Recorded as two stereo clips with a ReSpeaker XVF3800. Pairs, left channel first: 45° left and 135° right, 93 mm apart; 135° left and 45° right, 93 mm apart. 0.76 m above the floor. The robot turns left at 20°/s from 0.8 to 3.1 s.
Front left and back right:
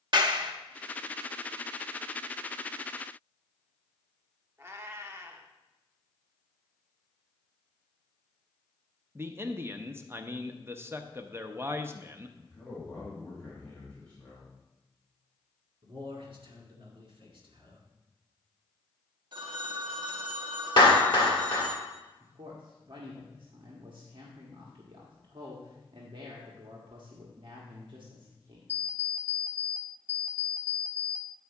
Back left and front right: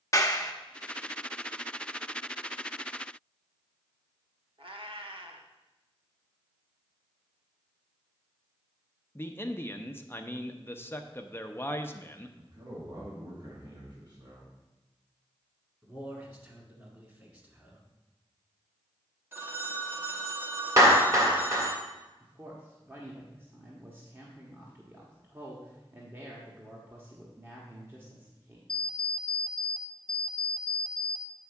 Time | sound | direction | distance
0.1 | a clap | 170° right | 0.7 m
4.6 | a cat meowing | 70° right | 0.7 m
9.2 | a man speaking | straight behind | 0.6 m
12.4 | a man speaking | 25° right | 1.5 m
15.8 | a man speaking | 115° right | 2 m
19.3 | a phone ringing | 110° right | 0.9 m
20.8 | a clap | 10° left | 1.8 m
22.2 | a man speaking | 110° right | 1.1 m
28.7 | an alarm clock | 160° left | 0.5 m